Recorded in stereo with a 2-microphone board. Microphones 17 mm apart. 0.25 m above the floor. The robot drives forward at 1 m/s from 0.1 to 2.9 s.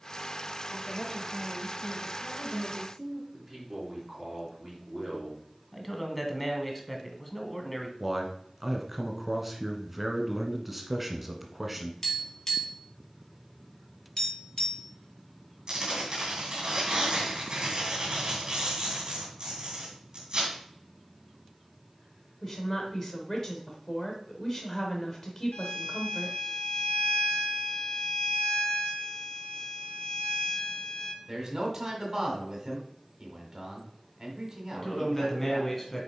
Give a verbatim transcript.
People we call weak-willed. I told him that the man we expected was no ordinary... Why, I have come across here very learned discussions of the question. We shall not be so rich as before, but we shall have enough to keep us in comfort. There's no time to bother with him, he went on, and reaching out... I told him that the man we expected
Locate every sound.
0.7 s a woman speaking: 25° left (ahead or behind), 1.1 m; by 3.2 s 10° left (ahead or behind), 2.5 m
3.3 s a man speaking: 5° left (ahead or behind), 3.5 m
5.7 s a man speaking: 10° left (ahead or behind), 1.2 m
8.0 s a man speaking: 5° right (ahead or behind), 1.0 m
12.0 s tapping: 30° left (ahead or behind), 2.0 m
15.7 s tearing paper: 40° right (ahead or behind), 2.5 m
22.4 s a woman speaking: 35° left (ahead or behind), 1.1 m
25.5 s a violin: 65° left (ahead or behind), 0.9 m
31.3 s a man speaking: 15° right (ahead or behind), 1.7 m
34.7 s a man speaking: 15° left (ahead or behind), 1.6 m